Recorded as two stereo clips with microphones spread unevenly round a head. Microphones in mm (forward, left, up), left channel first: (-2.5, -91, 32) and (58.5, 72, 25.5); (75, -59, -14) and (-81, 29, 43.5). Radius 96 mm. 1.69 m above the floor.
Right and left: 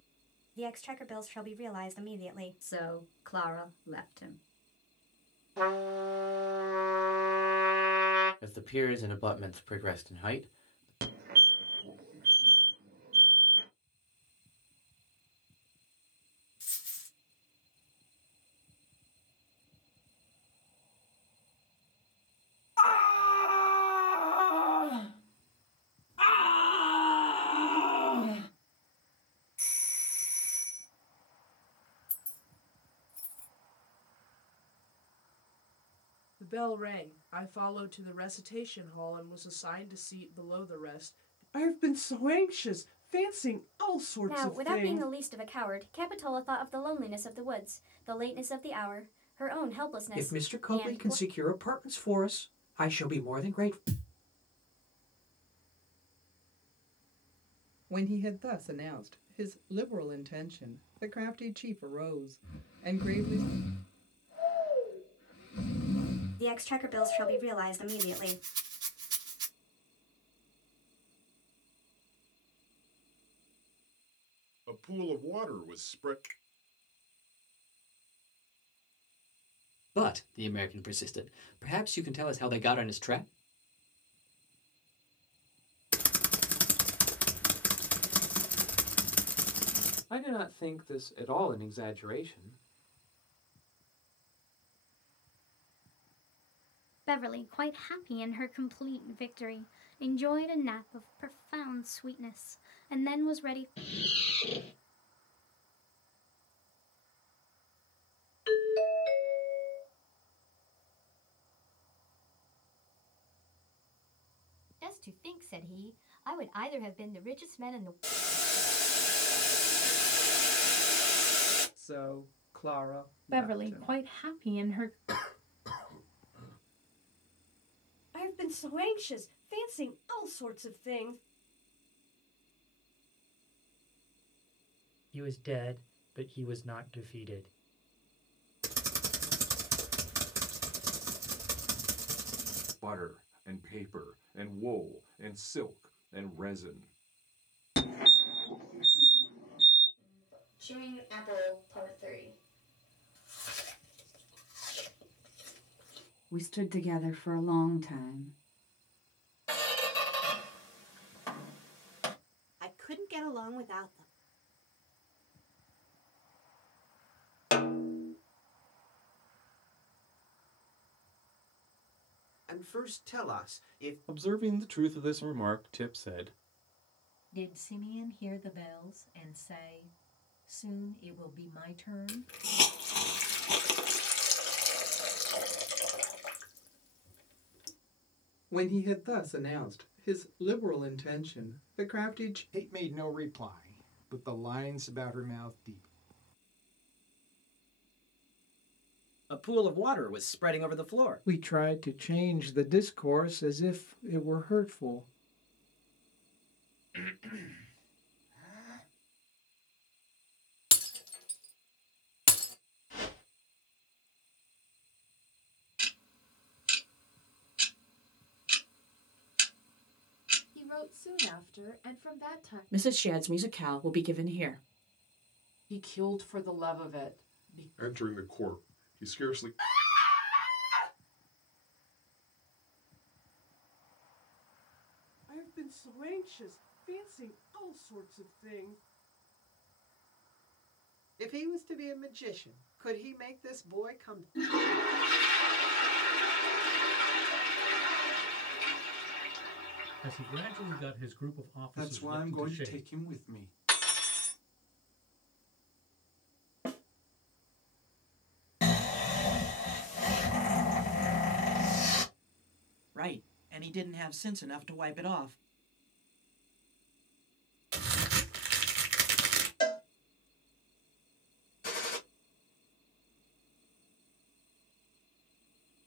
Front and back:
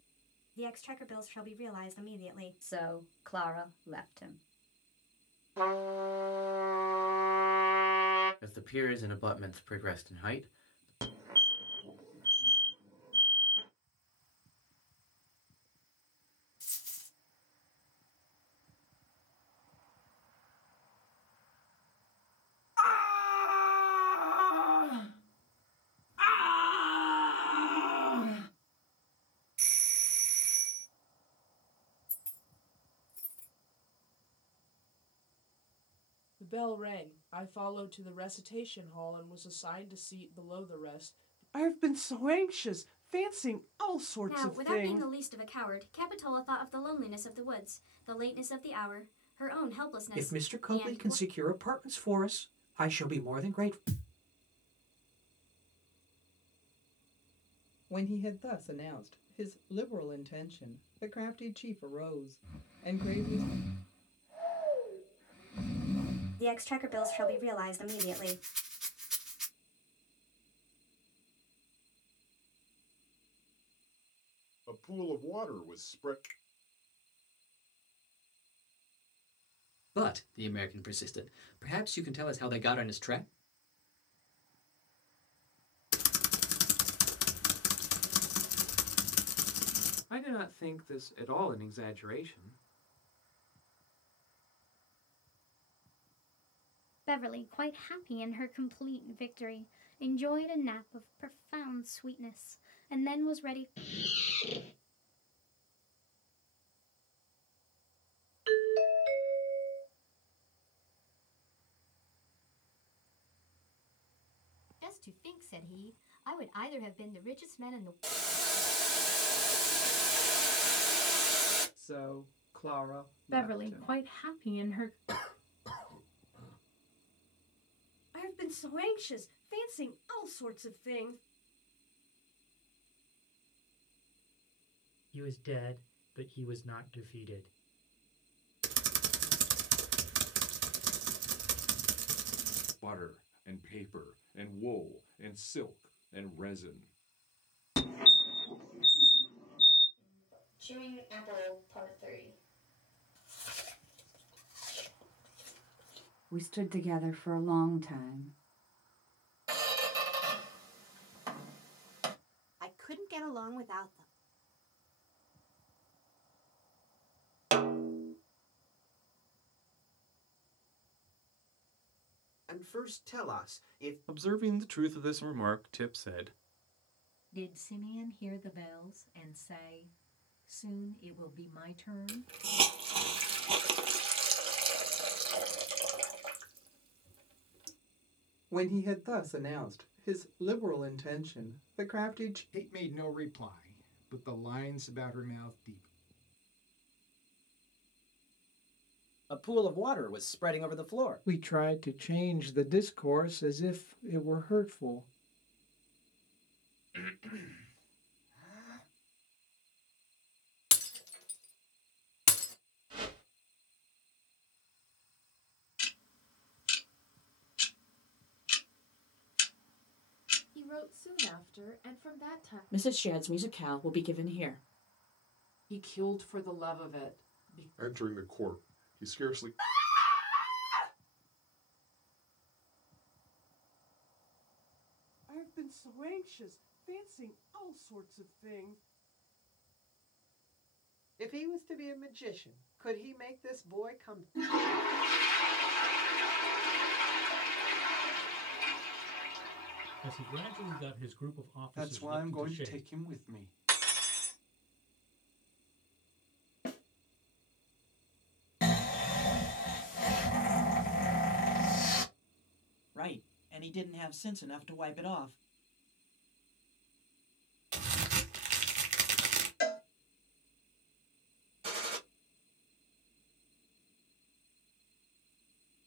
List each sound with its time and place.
0.6 s a woman speaking: 25° right, 1.2 m
2.6 s a woman speaking: 120° right, 1.1 m
5.6 s a trumpet: 160° left, 1.3 m
8.4 s a man speaking: 60° right, 1.0 m
11.0 s a fire alarm: 65° left, 0.6 m
16.6 s a dropped coin: 105° right, 1.8 m
22.8 s a scream: 50° right, 0.8 m
29.6 s a doorbell: 170° left, 0.6 m
32.1 s keys jangling: 110° right, 1.7 m
36.4 s a woman speaking: 100° right, 0.9 m
41.5 s a woman speaking: 140° right, 0.7 m
44.3 s a woman speaking: 10° right, 1.0 m
50.1 s a man speaking: 160° right, 0.8 m
53.9 s a thud: 90° left, 1.6 m
57.9 s a woman speaking: 35° left, 0.6 m
62.4 s snoring: 120° right, 1.2 m
66.4 s a woman speaking: 110° right, 1.5 m
67.9 s a rattle: 115° left, 0.6 m
74.7 s a man speaking: 50° left, 0.5 m
76.2 s a finger snap: 35° right, 1.0 m
80.0 s a man speaking: 65° right, 0.9 m
85.9 s typing on a keyboard: 30° right, 0.5 m
90.1 s a man speaking: 45° right, 0.9 m
97.1 s a woman speaking: 80° right, 0.6 m
103.8 s a squeak: 85° right, 0.7 m
108.5 s a doorbell: 150° right, 1.5 m
114.8 s a woman speaking: 15° right, 1.2 m
118.0 s boiling: 130° right, 1.3 m
121.8 s a woman speaking: 85° right, 0.8 m
123.3 s a woman speaking: 5° left, 0.8 m
125.1 s a cough: 95° right, 1.4 m
128.1 s a woman speaking: 60° right, 1.1 m
135.1 s a man speaking: 25° right, 1.0 m
138.6 s typing on a keyboard: 145° left, 0.6 m
142.8 s a man speaking: 15° left, 0.6 m
147.8 s a fire alarm: 90° right, 1.7 m
150.0 s chewing: 90° right, 1.4 m
156.3 s a woman speaking: 140° right, 0.9 m
159.5 s a squeak: straight behind, 1.0 m
162.6 s a woman speaking: 115° left, 0.7 m
167.5 s a snare drum: 160° right, 0.5 m
172.5 s a man speaking: 105° right, 1.5 m
174.1 s a man speaking: 130° left, 0.6 m
177.3 s a woman speaking: 75° right, 1.3 m
182.1 s a hiss: 145° right, 0.8 m
188.5 s a woman speaking: 145° right, 1.2 m
192.5 s a man speaking: 5° right, 1.0 m
199.3 s a man speaking: 105° right, 0.7 m
201.3 s a man speaking: 80° right, 0.6 m
206.9 s breathing: 95° right, 1.9 m
210.7 s breaking glass: 80° right, 2.0 m
212.9 s a whoosh: 160° right, 1.7 m
215.8 s ticking: 15° right, 1.4 m
220.6 s a woman speaking: 95° right, 1.3 m
222.7 s a woman speaking: 40° left, 0.5 m
225.7 s a woman speaking: 90° right, 1.6 m
227.8 s a man speaking: 145° right, 0.9 m
229.6 s a scream: 120° right, 0.7 m
235.3 s a woman speaking: 145° right, 1.5 m
241.2 s a woman speaking: 75° left, 0.8 m
244.3 s a toilet flushing: 110° right, 1.8 m
250.0 s a man speaking: 105° left, 0.9 m
251.8 s a man speaking: 125° right, 1.1 m
253.7 s cutlery clinking: 175° left, 0.9 m
256.6 s a snare drum: straight ahead, 0.8 m
258.6 s snoring: 80° right, 1.0 m
262.9 s a man speaking: 35° left, 0.7 m
267.7 s a crack: 110° left, 0.7 m
269.6 s a cowbell: 65° right, 0.8 m
271.6 s a gunshot: 155° right, 1.1 m